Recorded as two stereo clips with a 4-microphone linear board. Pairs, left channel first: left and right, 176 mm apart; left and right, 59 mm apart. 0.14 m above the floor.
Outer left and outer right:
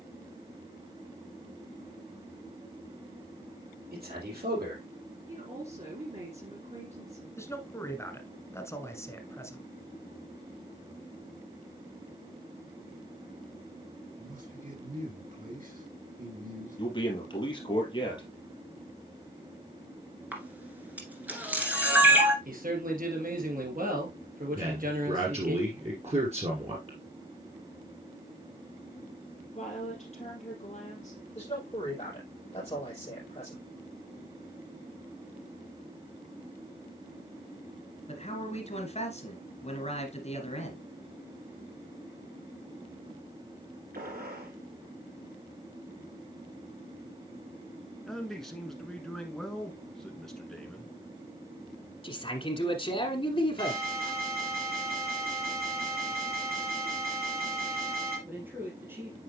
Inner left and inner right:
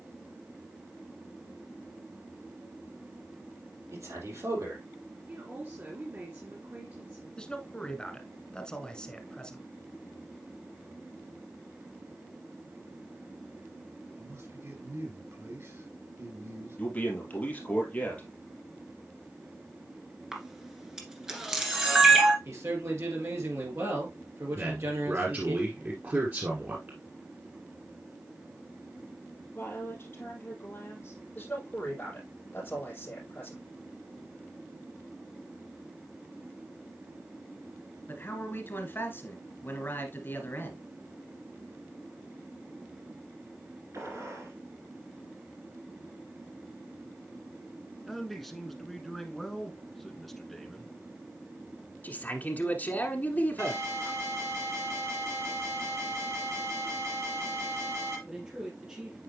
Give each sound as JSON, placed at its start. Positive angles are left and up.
{"t": 3.9, "sound": "a man speaking", "side_deg": -60, "distance_m": 4.5}
{"t": 5.3, "sound": "a woman speaking", "side_deg": -40, "distance_m": 2.0}
{"t": 7.4, "sound": "a man speaking", "side_deg": 15, "distance_m": 1.2}
{"t": 14.2, "sound": "a man speaking", "side_deg": -50, "distance_m": 2.5}
{"t": 16.8, "sound": "a man speaking", "side_deg": 25, "distance_m": 3.5}
{"t": 20.3, "sound": "a camera shutter", "side_deg": -10, "distance_m": 1.8}
{"t": 22.4, "sound": "a man speaking", "side_deg": -55, "distance_m": 2.5}
{"t": 24.6, "sound": "a man speaking", "side_deg": -35, "distance_m": 1.7}
{"t": 29.5, "sound": "a woman speaking", "side_deg": 40, "distance_m": 3.5}
{"t": 31.4, "sound": "a man speaking", "side_deg": 20, "distance_m": 4.5}
{"t": 38.1, "sound": "a man speaking", "side_deg": 40, "distance_m": 1.9}
{"t": 43.9, "sound": "a gunshot", "side_deg": -60, "distance_m": 4.0}
{"t": 48.1, "sound": "a man speaking", "side_deg": 5, "distance_m": 1.2}
{"t": 52.0, "sound": "a man speaking", "side_deg": 30, "distance_m": 1.2}
{"t": 53.6, "sound": "an alarm", "side_deg": -60, "distance_m": 5.0}
{"t": 58.3, "sound": "a man speaking", "side_deg": -10, "distance_m": 2.5}